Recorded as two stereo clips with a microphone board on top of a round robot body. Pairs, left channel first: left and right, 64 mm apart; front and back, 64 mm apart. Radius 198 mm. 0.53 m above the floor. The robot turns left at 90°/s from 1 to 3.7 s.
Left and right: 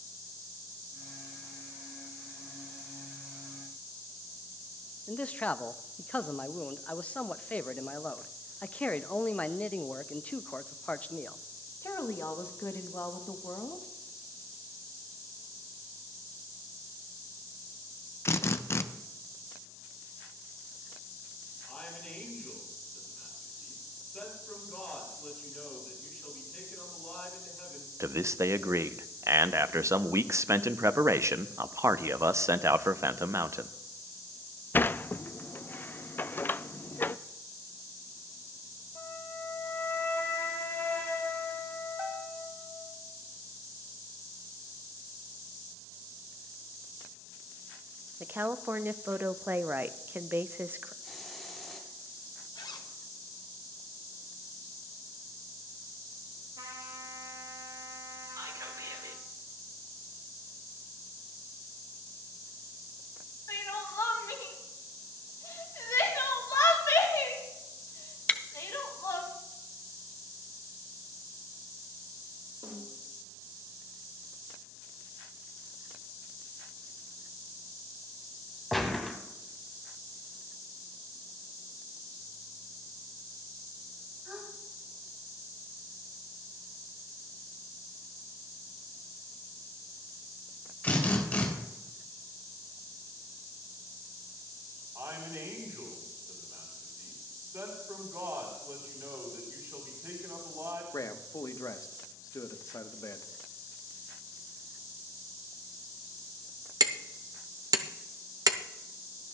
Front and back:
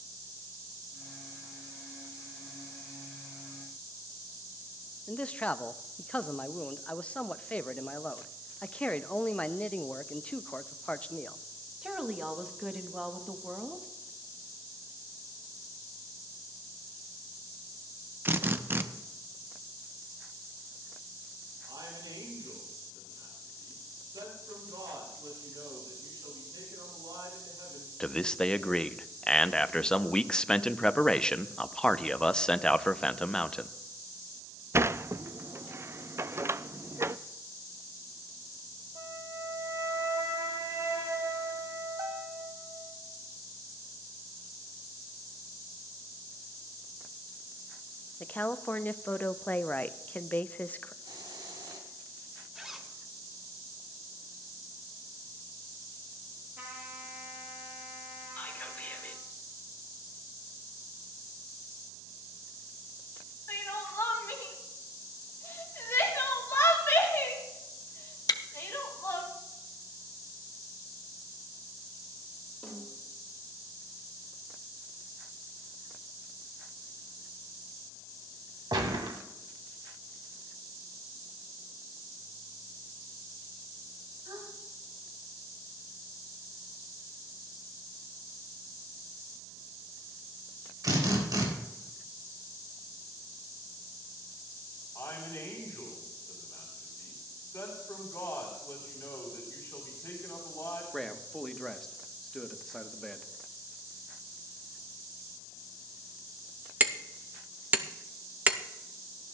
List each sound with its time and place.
5.1 s a man speaking: 50° left, 0.7 m
11.8 s a woman speaking: 105° left, 1.2 m
18.2 s a drill: 130° left, 1.0 m
21.7 s a man speaking: 165° left, 7.5 m
28.0 s a man speaking: 75° right, 0.8 m
34.7 s a sliding door: 140° left, 0.6 m
39.0 s a flute: 145° left, 3 m
42.0 s a bell: 150° right, 0.6 m
48.2 s a woman speaking: 50° right, 0.8 m
51.0 s a hiss: straight behind, 4 m
52.5 s a zipper: 95° left, 0.8 m
56.6 s a trumpet: 115° right, 5 m
58.4 s whispering: 65° right, 3 m
63.5 s crying: 55° left, 2.5 m
68.3 s chewing: 20° left, 0.8 m
72.6 s a snare drum: 90° right, 5.5 m
78.7 s a gunshot: straight behind, 1.7 m
84.2 s a gasp: 165° right, 3 m
90.8 s a drill: 155° left, 4 m
95.0 s a man speaking: 50° right, 3.5 m
100.9 s a man speaking: 85° left, 1.2 m
106.8 s hammering: 115° right, 0.8 m